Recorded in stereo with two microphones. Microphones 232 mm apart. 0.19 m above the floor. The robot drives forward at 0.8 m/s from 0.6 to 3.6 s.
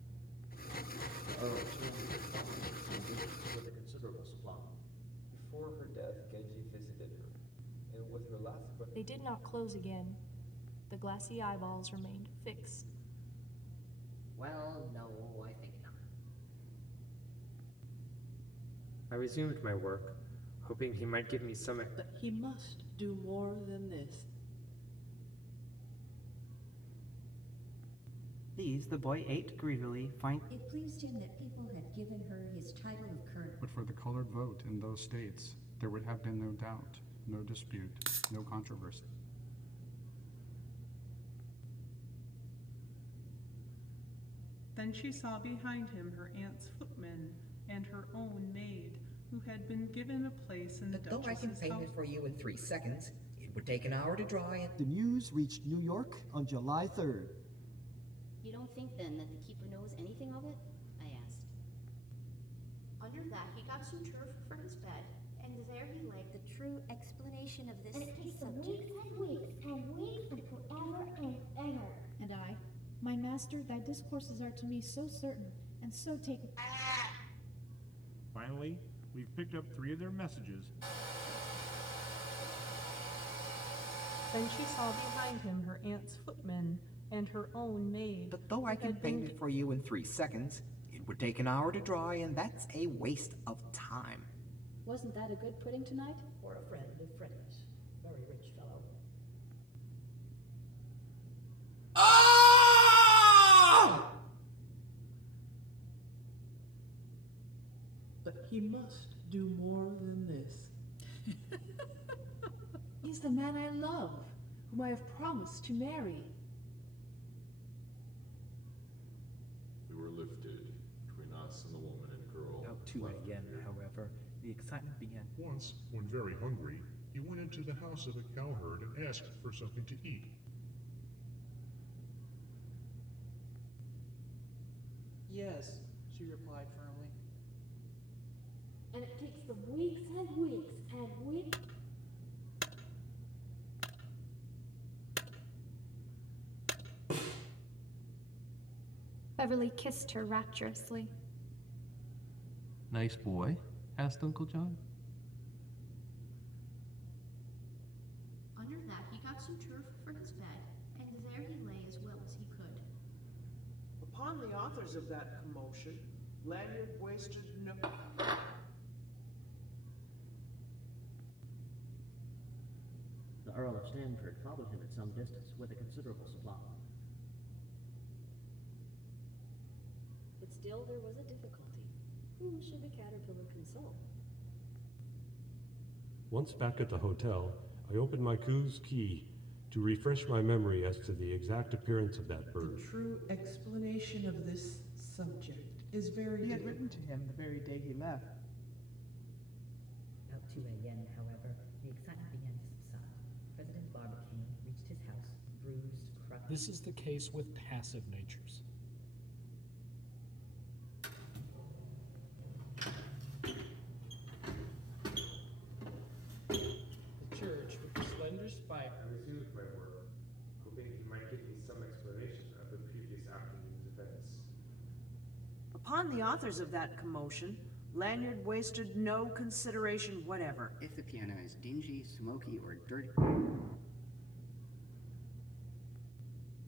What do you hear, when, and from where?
1.3 s a man speaking: 30° right (ahead or behind), 8.5 m; by 4.7 s 25° right (ahead or behind), 10 m
5.3 s a man speaking: 30° left (ahead or behind), 7 m
8.9 s a woman speaking: 30° left (ahead or behind), 1.2 m
14.4 s a man speaking: 10° right (ahead or behind), 9 m
19.1 s a man speaking: 15° left (ahead or behind), 2.5 m
22.0 s a woman speaking: 20° right (ahead or behind), 3 m
28.6 s a man speaking: 5° left (ahead or behind), 1.6 m
30.5 s a woman speaking: 45° right (ahead or behind), 8.5 m
33.6 s a man speaking: 5° right (ahead or behind), 1.1 m
38.0 s a pop: 60° right (ahead or behind), 0.5 m
44.8 s a woman speaking: 60° left (ahead or behind), 2.5 m
50.9 s a man speaking: 40° right (ahead or behind), 3 m
54.8 s a man speaking: 15° right (ahead or behind), 1.0 m
58.4 s a woman speaking: centre (ahead or behind), 4.5 m
63.0 s a woman speaking: 30° right (ahead or behind), 9.5 m
66.3 s a woman speaking: 35° left (ahead or behind), 1.6 m
67.9 s a woman speaking: 35° left (ahead or behind), 6.5 m
72.2 s a woman speaking: 25° left (ahead or behind), 3 m
76.6 s a cat meowing: 10° left (ahead or behind), 2 m
78.3 s a man speaking: centre (ahead or behind), 1.1 m
80.8 s a hair dryer: 40° left (ahead or behind), 6 m
84.3 s a woman speaking: 20° left (ahead or behind), 1.1 m
88.3 s a man speaking: 5° left (ahead or behind), 1.5 m
94.9 s a woman speaking: 20° right (ahead or behind), 5 m
96.4 s a man speaking: 30° right (ahead or behind), 7.5 m
102.0 s a scream: 20° right (ahead or behind), 5 m
108.2 s a woman speaking: 60° right (ahead or behind), 7 m
111.0 s a giggle: 65° left (ahead or behind), 1.3 m
113.0 s a woman speaking: 15° left (ahead or behind), 4 m
119.9 s a man speaking: 20° right (ahead or behind), 9.5 m
122.6 s a man speaking: 5° left (ahead or behind), 2.5 m
125.4 s a man speaking: 30° right (ahead or behind), 3.5 m
135.3 s a woman speaking: 5° left (ahead or behind), 7.5 m
138.9 s a woman speaking: 20° right (ahead or behind), 5 m
141.5 s a clunk: 55° left (ahead or behind), 0.9 m
147.1 s a snare drum: 30° right (ahead or behind), 8.5 m
149.4 s a woman speaking: 25° right (ahead or behind), 1.4 m
152.9 s a man speaking: centre (ahead or behind), 1.1 m
158.6 s a woman speaking: 50° right (ahead or behind), 8 m
164.0 s a woman speaking: 25° left (ahead or behind), 8.5 m
167.8 s dishes clattering: 15° right (ahead or behind), 2 m
173.4 s a man speaking: 10° right (ahead or behind), 3 m
180.4 s a woman speaking: 25° right (ahead or behind), 4 m
186.3 s a man speaking: 20° right (ahead or behind), 1.3 m
192.6 s a woman speaking: 40° right (ahead or behind), 8.5 m
196.4 s a woman speaking: 15° left (ahead or behind), 1.1 m
200.3 s a man speaking: 40° right (ahead or behind), 3 m
206.5 s a man speaking: 25° right (ahead or behind), 1.0 m
211.0 s footsteps: 50° right (ahead or behind), 6 m; by 218.2 s 5° right (ahead or behind), 11 m
217.2 s a woman speaking: 40° right (ahead or behind), 4 m
219.0 s a man speaking: 15° right (ahead or behind), 10 m
225.7 s a woman speaking: 10° right (ahead or behind), 1.8 m
230.8 s a man speaking: 35° left (ahead or behind), 2 m
233.2 s an explosion: 20° right (ahead or behind), 1.9 m